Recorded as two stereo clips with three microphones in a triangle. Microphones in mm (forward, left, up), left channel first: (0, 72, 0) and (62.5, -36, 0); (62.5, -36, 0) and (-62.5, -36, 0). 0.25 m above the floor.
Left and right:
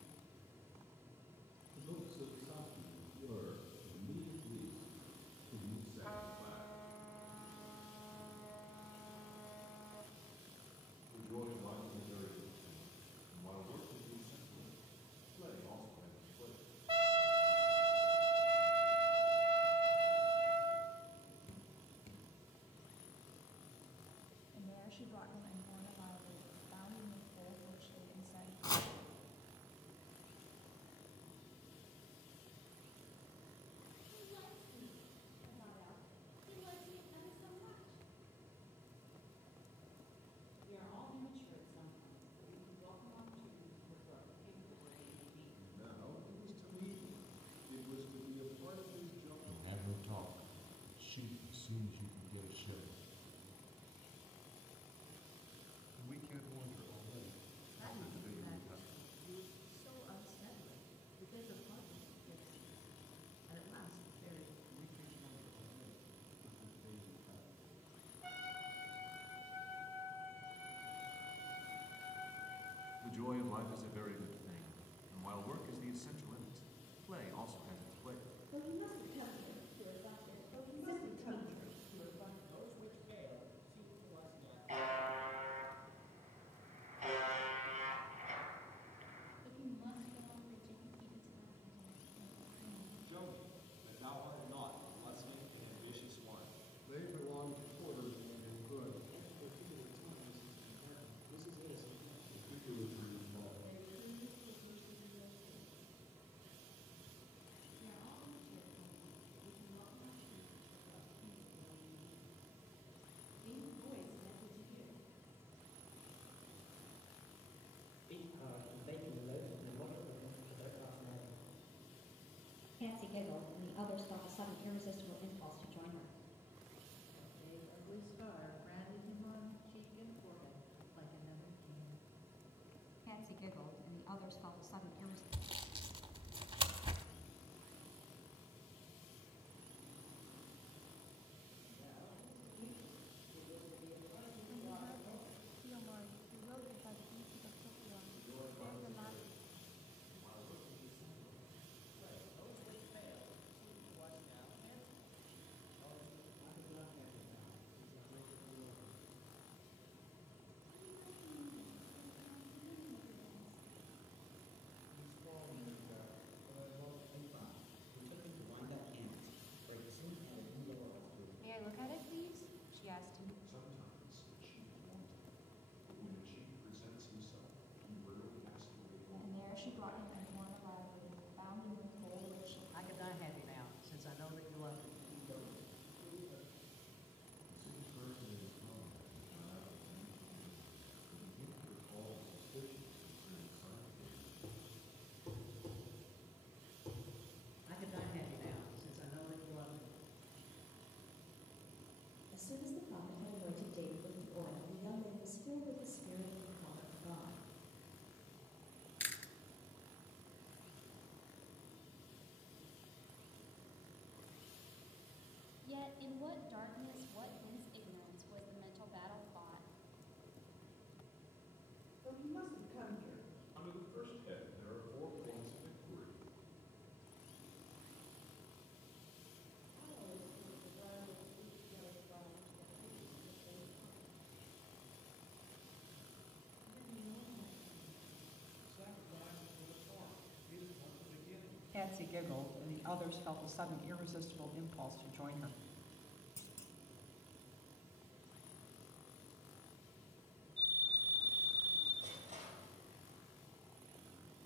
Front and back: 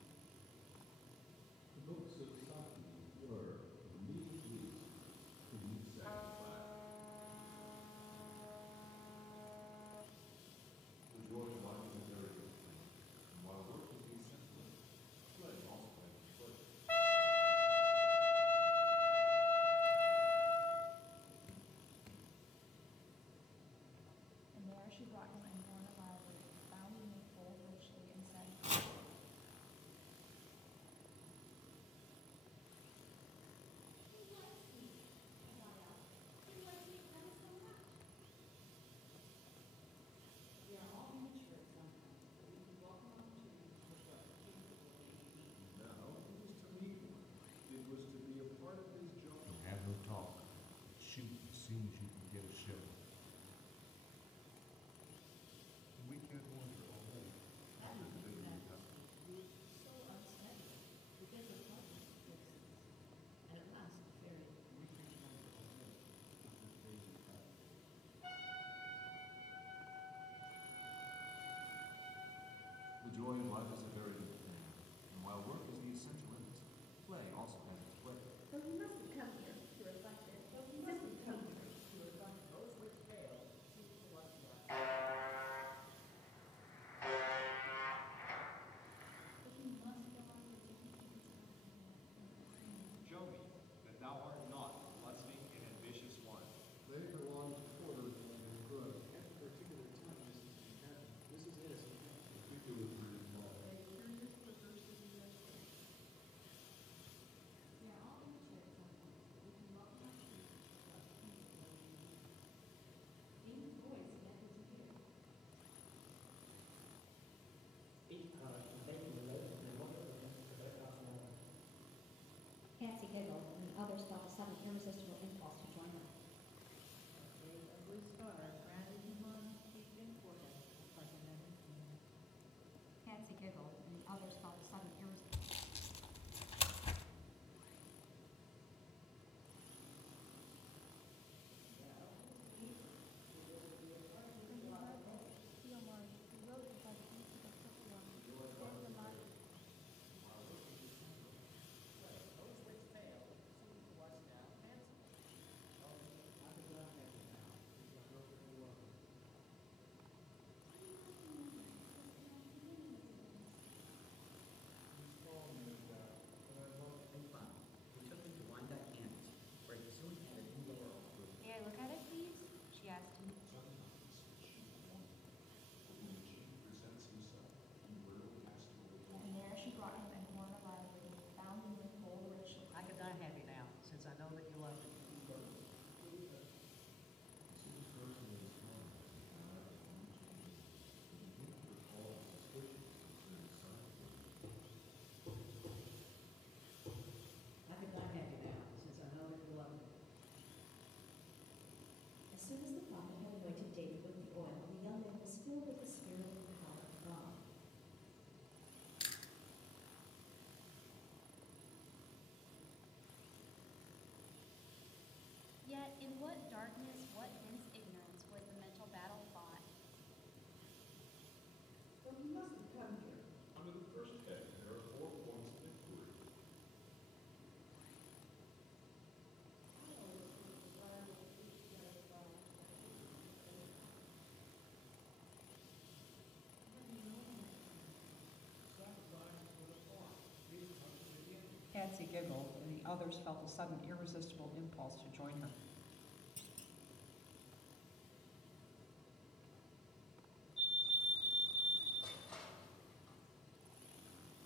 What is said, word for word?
Those who suffer were immediately to be satisfied. Rejoice watching the earth, and while working be simply, play also in the place. And there she brought him and born alive, bound him full richly, and said, We are all immature at some point, but we can welcome opportunities with what capable they may be. Now, it was to me. It was to be a part of his job. Don't have no talk. Shoot as soon as you can get a show. We can't wander all day. How is it in the custom? So unsteady because of problems to fix it. And at last, very refrigerated. The joy of life is a very good thing, and while work is the essential in it, play also has its place. But we mustn't come here to reflect it. But we mustn't come here to reflect those which fail seem to us less. But you must go on your duty. Show me that thou art not a lusting and ambitious one. They belong to quarters and good. At particular times, this is it. Particularly involved. Patsy giggled, and the others felt a sudden irresistible impulse to join her. A ugly scar branded him on cheek and forehead like another tear. Patsy giggled, and the others felt a sudden irresistible. May I look at it, please? She asked him. Sometimes she wanted, but when she presents himself, he rarely has to wait. And there she brought him and born alive, and bound him with gold richly. I can die happy now, since I know that you love me. Since her and his mom, I think her all I can die happy now, since I know that you love me. As soon as the prophet had anointed David with the oil, the young man was filled with the spirit of the prophet of God. Yet in what darkness, what dense ignorance was the mental battle fought? But we mustn't come here. Under the first head, there are four points of inquiry. Patsy giggled, and the others felt a sudden irresistible impulse to join her.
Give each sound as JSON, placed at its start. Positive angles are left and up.
{"t": 1.8, "sound": "a man speaking", "azimuth_deg": -130, "distance_m": 3.0}
{"t": 6.0, "sound": "a trumpet", "azimuth_deg": 60, "distance_m": 1.4}
{"t": 11.1, "sound": "a man speaking", "azimuth_deg": 180, "distance_m": 7.0}
{"t": 16.9, "sound": "a trumpet", "azimuth_deg": -70, "distance_m": 0.8}
{"t": 21.5, "sound": "dripping", "azimuth_deg": 90, "distance_m": 2.0}
{"t": 24.5, "sound": "a woman speaking", "azimuth_deg": 110, "distance_m": 1.2}
{"t": 28.6, "sound": "chopping", "azimuth_deg": 175, "distance_m": 0.8}
{"t": 34.1, "sound": "a woman speaking", "azimuth_deg": 170, "distance_m": 5.5}
{"t": 40.7, "sound": "a woman speaking", "azimuth_deg": 155, "distance_m": 5.0}
{"t": 45.6, "sound": "a man speaking", "azimuth_deg": -115, "distance_m": 3.5}
{"t": 49.5, "sound": "a man speaking", "azimuth_deg": -60, "distance_m": 1.7}
{"t": 56.0, "sound": "a man speaking", "azimuth_deg": 15, "distance_m": 1.2}
{"t": 57.8, "sound": "a woman speaking", "azimuth_deg": 180, "distance_m": 2.5}
{"t": 64.7, "sound": "a man speaking", "azimuth_deg": -120, "distance_m": 2.0}
{"t": 68.2, "sound": "a trumpet", "azimuth_deg": -155, "distance_m": 6.5}
{"t": 73.0, "sound": "a man speaking", "azimuth_deg": -145, "distance_m": 1.8}
{"t": 78.5, "sound": "a woman speaking", "azimuth_deg": -100, "distance_m": 4.0}
{"t": 80.5, "sound": "a woman speaking", "azimuth_deg": 150, "distance_m": 5.5}
{"t": 82.5, "sound": "a man speaking", "azimuth_deg": -60, "distance_m": 2.0}
{"t": 84.7, "sound": "a buzzer", "azimuth_deg": -75, "distance_m": 3.5}
{"t": 89.4, "sound": "a woman speaking", "azimuth_deg": -145, "distance_m": 4.5}
{"t": 93.0, "sound": "a man speaking", "azimuth_deg": -100, "distance_m": 2.5}
{"t": 96.9, "sound": "a man speaking", "azimuth_deg": 145, "distance_m": 2.5}
{"t": 99.1, "sound": "a man speaking", "azimuth_deg": -95, "distance_m": 4.5}
{"t": 102.2, "sound": "a man speaking", "azimuth_deg": 170, "distance_m": 7.5}
{"t": 103.6, "sound": "a woman speaking", "azimuth_deg": -80, "distance_m": 3.5}
{"t": 107.8, "sound": "a woman speaking", "azimuth_deg": 150, "distance_m": 2.5}
{"t": 113.4, "sound": "a woman speaking", "azimuth_deg": -150, "distance_m": 7.0}
{"t": 118.1, "sound": "a man speaking", "azimuth_deg": 150, "distance_m": 5.0}
{"t": 122.8, "sound": "a woman speaking", "azimuth_deg": 155, "distance_m": 4.0}
{"t": 127.1, "sound": "a woman speaking", "azimuth_deg": 110, "distance_m": 2.5}
{"t": 133.0, "sound": "a woman speaking", "azimuth_deg": 70, "distance_m": 1.8}
{"t": 135.3, "sound": "sawing", "azimuth_deg": -25, "distance_m": 0.6}
{"t": 141.6, "sound": "a man speaking", "azimuth_deg": -155, "distance_m": 6.5}
{"t": 144.5, "sound": "a woman speaking", "azimuth_deg": -150, "distance_m": 1.0}
{"t": 148.1, "sound": "a man speaking", "azimuth_deg": -145, "distance_m": 7.0}
{"t": 152.3, "sound": "a man speaking", "azimuth_deg": 130, "distance_m": 1.9}
{"t": 156.4, "sound": "a man speaking", "azimuth_deg": -65, "distance_m": 3.0}
{"t": 160.7, "sound": "a woman speaking", "azimuth_deg": 150, "distance_m": 3.5}
{"t": 164.9, "sound": "a man speaking", "azimuth_deg": -120, "distance_m": 4.5}
{"t": 167.1, "sound": "a man speaking", "azimuth_deg": -80, "distance_m": 2.5}
{"t": 171.4, "sound": "a woman speaking", "azimuth_deg": 75, "distance_m": 1.2}
{"t": 173.4, "sound": "a man speaking", "azimuth_deg": -160, "distance_m": 6.5}
{"t": 179.2, "sound": "a woman speaking", "azimuth_deg": -110, "distance_m": 2.5}
{"t": 182.7, "sound": "a man speaking", "azimuth_deg": 80, "distance_m": 1.6}
{"t": 185.0, "sound": "a man speaking", "azimuth_deg": -150, "distance_m": 6.5}
{"t": 187.5, "sound": "a man speaking", "azimuth_deg": -170, "distance_m": 2.0}
{"t": 194.4, "sound": "a thud", "azimuth_deg": 180, "distance_m": 5.0}
{"t": 197.7, "sound": "a man speaking", "azimuth_deg": -155, "distance_m": 4.0}
{"t": 202.3, "sound": "a woman speaking", "azimuth_deg": -175, "distance_m": 5.0}
{"t": 209.0, "sound": "chewing", "azimuth_deg": 45, "distance_m": 0.8}
{"t": 215.6, "sound": "a woman speaking", "azimuth_deg": -80, "distance_m": 1.3}
{"t": 222.0, "sound": "a woman speaking", "azimuth_deg": -155, "distance_m": 7.0}
{"t": 223.6, "sound": "a man speaking", "azimuth_deg": -165, "distance_m": 6.0}
{"t": 229.8, "sound": "a woman speaking", "azimuth_deg": -155, "distance_m": 7.5}
{"t": 236.6, "sound": "a woman speaking", "azimuth_deg": 100, "distance_m": 3.0}
{"t": 238.6, "sound": "a man speaking", "azimuth_deg": -155, "distance_m": 5.5}
{"t": 241.7, "sound": "a woman speaking", "azimuth_deg": -20, "distance_m": 1.0}
{"t": 246.4, "sound": "a clunk", "azimuth_deg": -175, "distance_m": 0.5}
{"t": 250.6, "sound": "a fire alarm", "azimuth_deg": -160, "distance_m": 6.0}
{"t": 252.0, "sound": "crushing", "azimuth_deg": -80, "distance_m": 3.5}